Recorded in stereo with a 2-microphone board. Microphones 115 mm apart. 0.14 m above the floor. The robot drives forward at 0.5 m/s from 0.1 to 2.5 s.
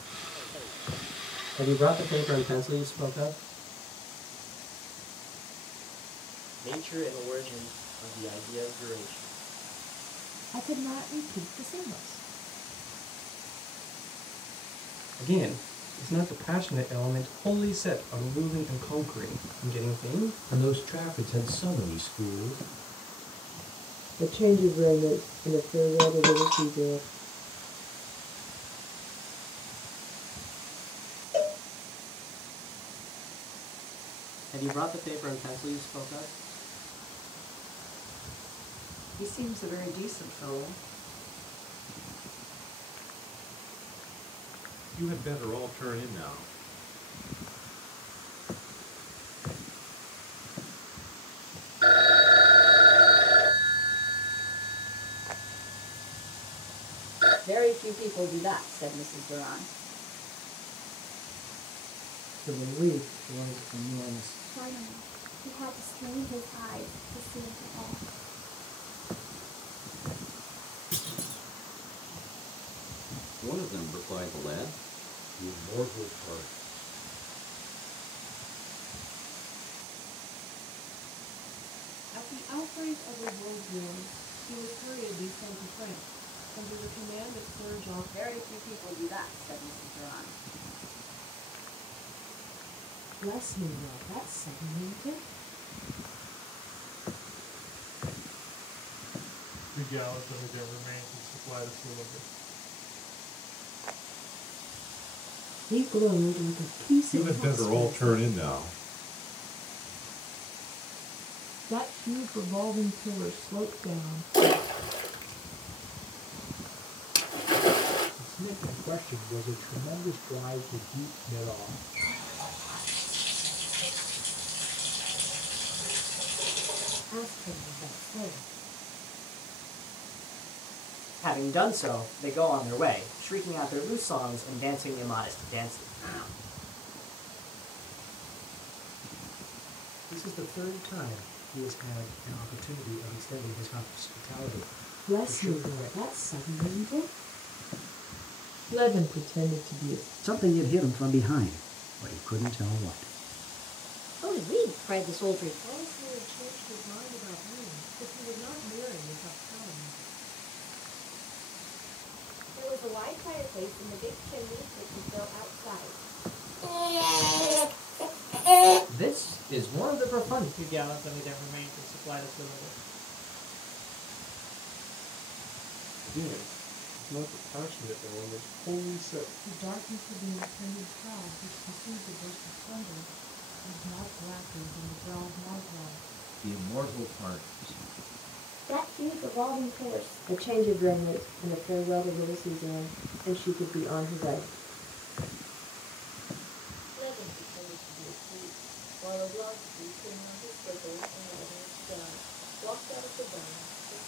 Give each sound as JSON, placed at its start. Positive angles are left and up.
{"t": 1.6, "sound": "a man speaking", "side_deg": -35, "distance_m": 1.5}
{"t": 6.6, "sound": "a man speaking", "side_deg": -5, "distance_m": 1.5}
{"t": 10.5, "sound": "a woman speaking", "side_deg": -30, "distance_m": 1.1}
{"t": 15.2, "sound": "a man speaking", "side_deg": -5, "distance_m": 2.5}
{"t": 20.5, "sound": "a man speaking", "side_deg": 45, "distance_m": 1.6}
{"t": 24.2, "sound": "a woman speaking", "side_deg": -35, "distance_m": 2.5}
{"t": 26.0, "sound": "a dropped coin", "side_deg": -10, "distance_m": 2.5}
{"t": 31.3, "sound": "a cowbell", "side_deg": -20, "distance_m": 3.0}
{"t": 34.5, "sound": "a man speaking", "side_deg": 15, "distance_m": 1.1}
{"t": 39.2, "sound": "a woman speaking", "side_deg": 25, "distance_m": 1.4}
{"t": 45.0, "sound": "a man speaking", "side_deg": -15, "distance_m": 1.5}
{"t": 51.8, "sound": "a phone ringing", "side_deg": -45, "distance_m": 0.9}
{"t": 57.5, "sound": "a woman speaking", "side_deg": -30, "distance_m": 3.0}
{"t": 62.5, "sound": "a man speaking", "side_deg": -20, "distance_m": 1.3}
{"t": 64.5, "sound": "a woman speaking", "side_deg": -20, "distance_m": 4.0}
{"t": 70.9, "sound": "a clunk", "side_deg": 0, "distance_m": 2.5}
{"t": 73.4, "sound": "a man speaking", "side_deg": 15, "distance_m": 1.1}
{"t": 75.4, "sound": "a man speaking", "side_deg": 40, "distance_m": 1.5}
{"t": 82.1, "sound": "a woman speaking", "side_deg": -10, "distance_m": 3.0}
{"t": 88.1, "sound": "a woman speaking", "side_deg": 15, "distance_m": 1.2}
{"t": 93.2, "sound": "a woman speaking", "side_deg": -45, "distance_m": 3.5}
{"t": 99.7, "sound": "a man speaking", "side_deg": 30, "distance_m": 2.0}
{"t": 105.7, "sound": "a woman speaking", "side_deg": -40, "distance_m": 2.5}
{"t": 107.1, "sound": "a man speaking", "side_deg": -10, "distance_m": 3.0}
{"t": 111.7, "sound": "a woman speaking", "side_deg": -20, "distance_m": 1.1}
{"t": 114.3, "sound": "a splash", "side_deg": 35, "distance_m": 1.3}
{"t": 118.2, "sound": "a man speaking", "side_deg": 40, "distance_m": 2.0}
{"t": 121.9, "sound": "a running tap", "side_deg": -25, "distance_m": 2.5}
{"t": 127.1, "sound": "a woman speaking", "side_deg": -10, "distance_m": 2.5}
{"t": 131.2, "sound": "a man speaking", "side_deg": 25, "distance_m": 1.1}
{"t": 136.0, "sound": "whispering", "side_deg": 20, "distance_m": 1.2}
{"t": 140.1, "sound": "a man speaking", "side_deg": 30, "distance_m": 1.2}
{"t": 145.1, "sound": "a woman speaking", "side_deg": -25, "distance_m": 3.5}
{"t": 148.7, "sound": "a woman speaking", "side_deg": -40, "distance_m": 2.5}
{"t": 150.2, "sound": "a man speaking", "side_deg": 5, "distance_m": 1.1}
{"t": 154.2, "sound": "a woman speaking", "side_deg": 0, "distance_m": 1.1}
{"t": 155.6, "sound": "a woman speaking", "side_deg": -15, "distance_m": 2.0}
{"t": 162.6, "sound": "a woman speaking", "side_deg": -15, "distance_m": 3.0}
{"t": 166.6, "sound": "a baby crying", "side_deg": -15, "distance_m": 2.5}
{"t": 168.9, "sound": "a man speaking", "side_deg": -15, "distance_m": 2.0}
{"t": 170.6, "sound": "a man speaking", "side_deg": -30, "distance_m": 3.5}
{"t": 176.1, "sound": "a man speaking", "side_deg": -30, "distance_m": 3.5}
{"t": 179.4, "sound": "a woman speaking", "side_deg": 5, "distance_m": 2.5}
{"t": 186.4, "sound": "a man speaking", "side_deg": -5, "distance_m": 1.0}
{"t": 188.7, "sound": "a woman speaking", "side_deg": -20, "distance_m": 2.5}
{"t": 190.3, "sound": "a woman speaking", "side_deg": -25, "distance_m": 2.5}
{"t": 197.0, "sound": "a woman speaking", "side_deg": 45, "distance_m": 1.7}